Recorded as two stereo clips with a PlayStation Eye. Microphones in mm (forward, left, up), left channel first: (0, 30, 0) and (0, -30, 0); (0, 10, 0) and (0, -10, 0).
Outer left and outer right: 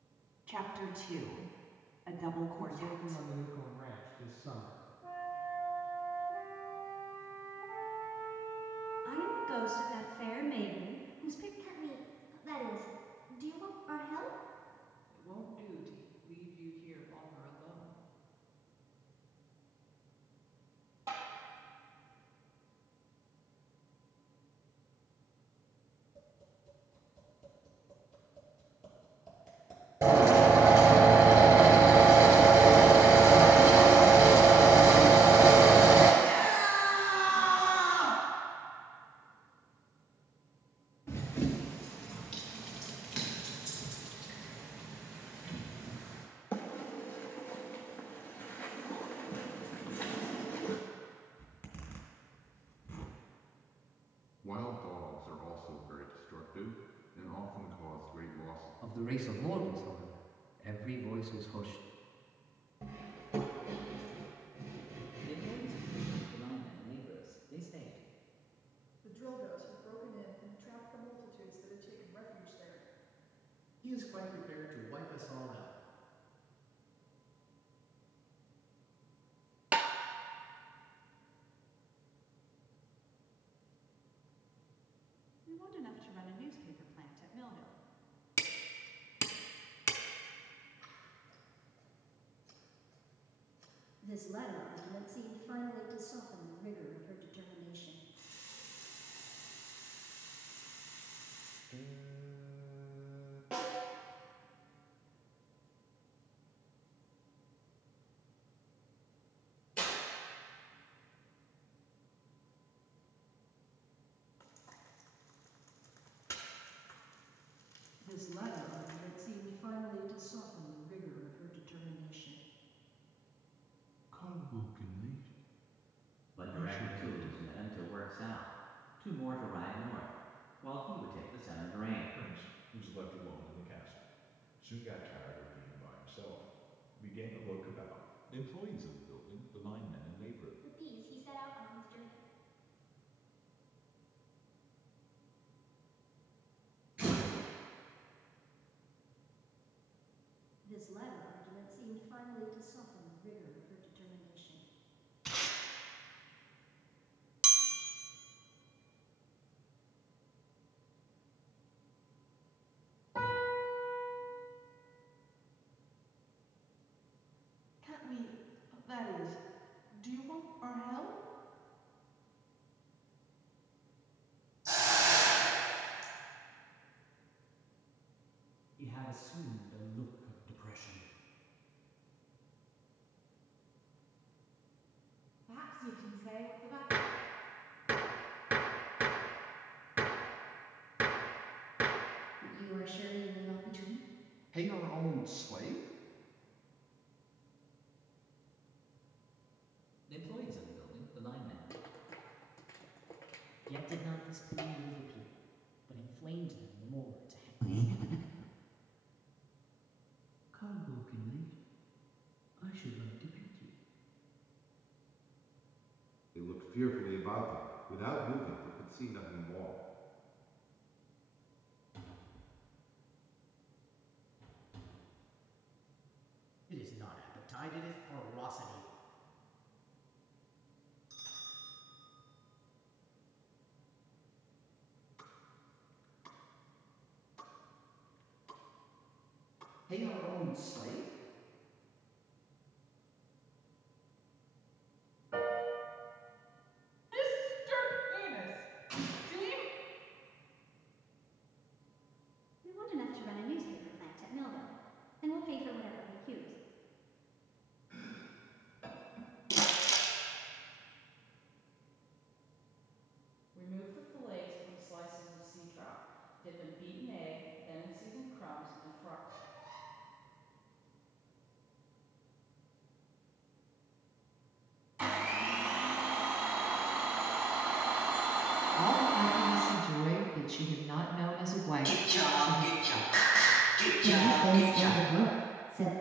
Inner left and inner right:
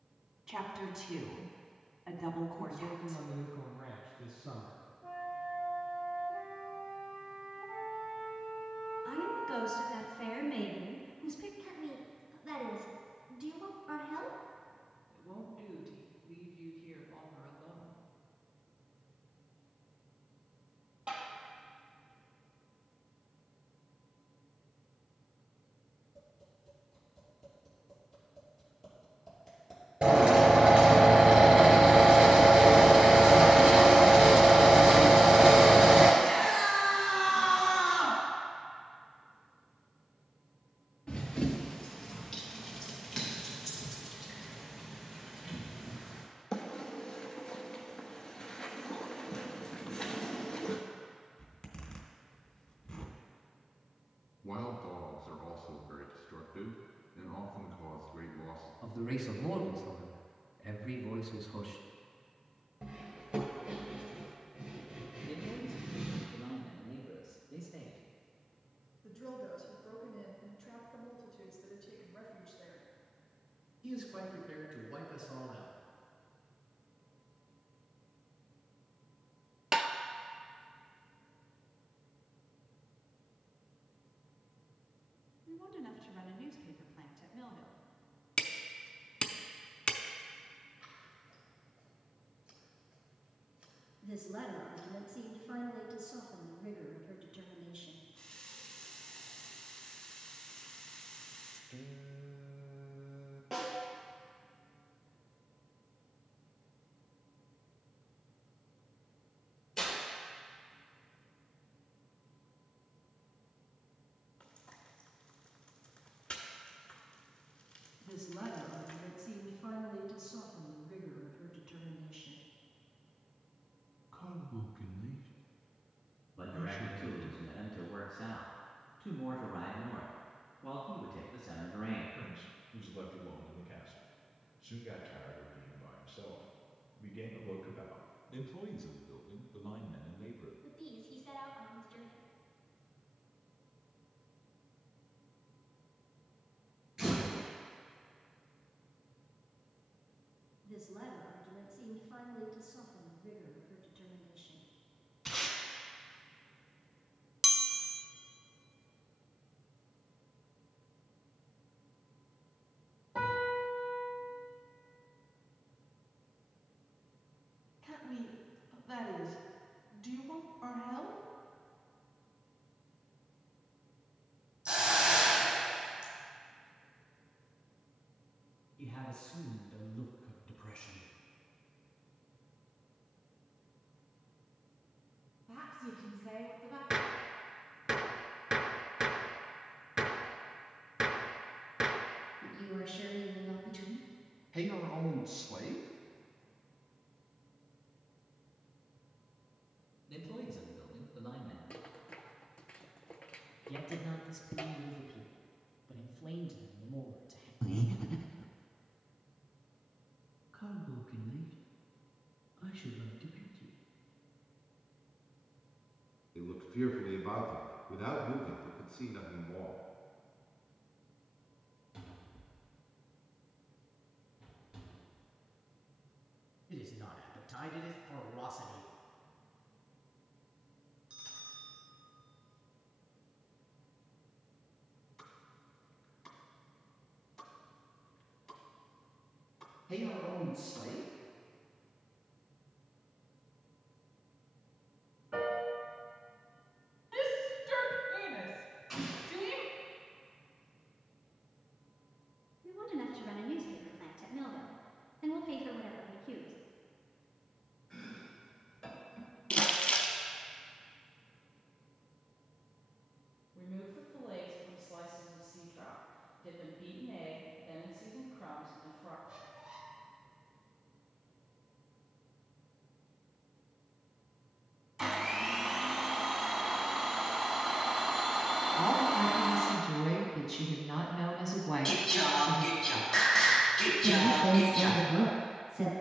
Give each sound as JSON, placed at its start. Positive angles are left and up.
{"t": 0.5, "sound": "a woman speaking", "side_deg": -25, "distance_m": 1.2}
{"t": 2.6, "sound": "a man speaking", "side_deg": -45, "distance_m": 1.7}
{"t": 5.0, "sound": "a flute", "side_deg": -45, "distance_m": 2.0}
{"t": 9.1, "sound": "a woman speaking", "side_deg": 25, "distance_m": 1.1}
{"t": 11.6, "sound": "a woman speaking", "side_deg": -45, "distance_m": 2.0}
{"t": 15.1, "sound": "a woman speaking", "side_deg": -20, "distance_m": 2.0}
{"t": 21.1, "sound": "tapping", "side_deg": -60, "distance_m": 2.5}
{"t": 26.1, "sound": "tapping", "side_deg": 0, "distance_m": 2.5}
{"t": 30.0, "sound": "a drill", "side_deg": -55, "distance_m": 2.5}
{"t": 36.2, "sound": "a scream", "side_deg": 30, "distance_m": 1.6}
{"t": 41.1, "sound": "running footsteps", "side_deg": 45, "distance_m": 1.2}
{"t": 46.5, "sound": "a bird", "side_deg": 30, "distance_m": 1.2}
{"t": 51.4, "sound": "a zipper", "side_deg": 40, "distance_m": 1.0}
{"t": 54.4, "sound": "a man speaking", "side_deg": 20, "distance_m": 1.6}
{"t": 58.8, "sound": "a man speaking", "side_deg": -15, "distance_m": 1.1}
{"t": 62.8, "sound": "cutlery clinking", "side_deg": -60, "distance_m": 1.8}
{"t": 65.2, "sound": "a man speaking", "side_deg": -10, "distance_m": 2.5}
{"t": 69.0, "sound": "a woman speaking", "side_deg": 25, "distance_m": 2.0}
{"t": 73.8, "sound": "a man speaking", "side_deg": -50, "distance_m": 2.5}
{"t": 79.7, "sound": "tapping", "side_deg": -25, "distance_m": 0.5}
{"t": 85.5, "sound": "a woman speaking", "side_deg": -20, "distance_m": 1.1}
{"t": 88.4, "sound": "hammering", "side_deg": 55, "distance_m": 0.5}
{"t": 90.8, "sound": "scissors", "side_deg": -65, "distance_m": 2.5}
{"t": 94.0, "sound": "a woman speaking", "side_deg": -50, "distance_m": 2.0}
{"t": 98.1, "sound": "a running tap", "side_deg": 40, "distance_m": 1.1}
{"t": 101.7, "sound": "singing", "side_deg": -45, "distance_m": 0.8}
{"t": 103.5, "sound": "a snare drum", "side_deg": -15, "distance_m": 2.0}
{"t": 109.8, "sound": "tearing paper", "side_deg": 15, "distance_m": 2.5}
{"t": 114.4, "sound": "frying", "side_deg": 55, "distance_m": 1.1}
{"t": 118.0, "sound": "a woman speaking", "side_deg": -35, "distance_m": 2.0}
{"t": 124.1, "sound": "a man speaking", "side_deg": -20, "distance_m": 1.2}
{"t": 126.4, "sound": "a man speaking", "side_deg": 15, "distance_m": 1.7}
{"t": 132.2, "sound": "a man speaking", "side_deg": -30, "distance_m": 2.5}
{"t": 138.3, "sound": "a man speaking", "side_deg": 20, "distance_m": 1.0}
{"t": 140.6, "sound": "a woman speaking", "side_deg": 40, "distance_m": 1.6}
{"t": 147.0, "sound": "a camera shutter", "side_deg": -25, "distance_m": 2.5}
{"t": 150.6, "sound": "a woman speaking", "side_deg": -35, "distance_m": 1.5}
{"t": 155.2, "sound": "tape being pulled", "side_deg": 5, "distance_m": 1.2}
{"t": 157.4, "sound": "a chime", "side_deg": -20, "distance_m": 0.6}
{"t": 163.2, "sound": "a piano", "side_deg": -70, "distance_m": 2.0}
{"t": 167.8, "sound": "a woman speaking", "side_deg": -10, "distance_m": 1.6}
{"t": 174.7, "sound": "a hiss", "side_deg": -65, "distance_m": 1.7}
{"t": 178.8, "sound": "a man speaking", "side_deg": 40, "distance_m": 1.4}
{"t": 185.5, "sound": "a woman speaking", "side_deg": -20, "distance_m": 1.5}
{"t": 186.9, "sound": "a gunshot", "side_deg": -30, "distance_m": 0.6}
{"t": 192.4, "sound": "a woman speaking", "side_deg": 5, "distance_m": 2.0}
{"t": 194.5, "sound": "a man speaking", "side_deg": -15, "distance_m": 1.0}
{"t": 200.1, "sound": "a man speaking", "side_deg": -20, "distance_m": 2.5}
{"t": 201.7, "sound": "a rattle", "side_deg": 75, "distance_m": 0.6}
{"t": 203.7, "sound": "a man speaking", "side_deg": -15, "distance_m": 1.1}
{"t": 207.6, "sound": "breathing", "side_deg": 35, "distance_m": 0.6}
{"t": 210.5, "sound": "a man speaking", "side_deg": -45, "distance_m": 1.9}
{"t": 216.3, "sound": "a man speaking", "side_deg": 40, "distance_m": 1.3}
{"t": 221.9, "sound": "a cupboard door", "side_deg": -40, "distance_m": 2.0}
{"t": 226.7, "sound": "a man speaking", "side_deg": -20, "distance_m": 1.1}
{"t": 231.1, "sound": "a bell", "side_deg": -55, "distance_m": 1.6}
{"t": 235.2, "sound": "a pop", "side_deg": 15, "distance_m": 1.7}
{"t": 239.9, "sound": "a man speaking", "side_deg": -10, "distance_m": 1.6}
{"t": 245.3, "sound": "a piano", "side_deg": -50, "distance_m": 1.5}
{"t": 247.1, "sound": "a shout", "side_deg": 0, "distance_m": 1.2}
{"t": 248.9, "sound": "an explosion", "side_deg": -10, "distance_m": 1.9}
{"t": 252.6, "sound": "a woman speaking", "side_deg": -50, "distance_m": 3.0}
{"t": 257.9, "sound": "chopping", "side_deg": 20, "distance_m": 2.0}
{"t": 259.5, "sound": "crumpling", "side_deg": 70, "distance_m": 1.2}
{"t": 263.6, "sound": "a woman speaking", "side_deg": 5, "distance_m": 3.0}
{"t": 269.2, "sound": "a squeak", "side_deg": -75, "distance_m": 1.1}
{"t": 275.0, "sound": "a blender", "side_deg": -25, "distance_m": 0.9}
{"t": 278.8, "sound": "a woman speaking", "side_deg": 5, "distance_m": 1.1}
{"t": 281.9, "sound": "singing", "side_deg": 15, "distance_m": 1.7}
{"t": 284.0, "sound": "a woman speaking", "side_deg": -30, "distance_m": 1.9}